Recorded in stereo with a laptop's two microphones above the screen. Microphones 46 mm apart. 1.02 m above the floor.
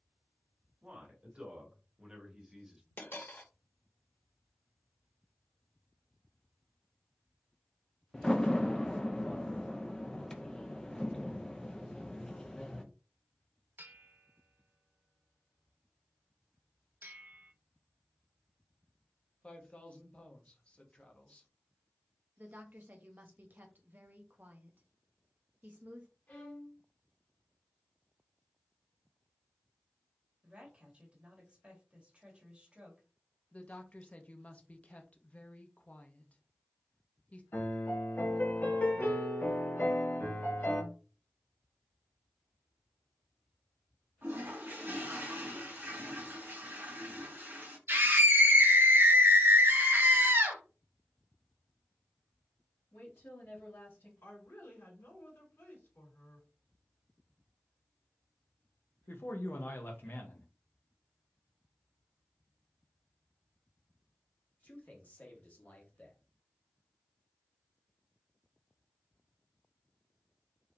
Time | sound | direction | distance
0.8 | a man speaking | 35° right (ahead or behind) | 2.5 m
3.0 | a dropped coin | 65° left (ahead or behind) | 1.9 m
8.1 | a door slam | 15° left (ahead or behind) | 0.5 m
13.8 | a bell | 55° right (ahead or behind) | 0.8 m
19.4 | a man speaking | 30° left (ahead or behind) | 0.9 m
22.4 | a woman speaking | 45° right (ahead or behind) | 0.8 m
26.3 | a violin | 35° left (ahead or behind) | 1.6 m
30.4 | a woman speaking | 30° right (ahead or behind) | 1.9 m
33.5 | a woman speaking | 35° left (ahead or behind) | 1.0 m
37.5 | a piano | 60° left (ahead or behind) | 1.8 m
44.2 | a toilet flushing | 55° right (ahead or behind) | 2 m
47.9 | a scream | 60° right (ahead or behind) | 1.4 m
52.9 | a woman speaking | 65° left (ahead or behind) | 2.5 m
54.2 | a woman speaking | 65° left (ahead or behind) | 2.5 m
59.1 | a man speaking | 60° left (ahead or behind) | 1.1 m
64.6 | a man speaking | 40° left (ahead or behind) | 1.4 m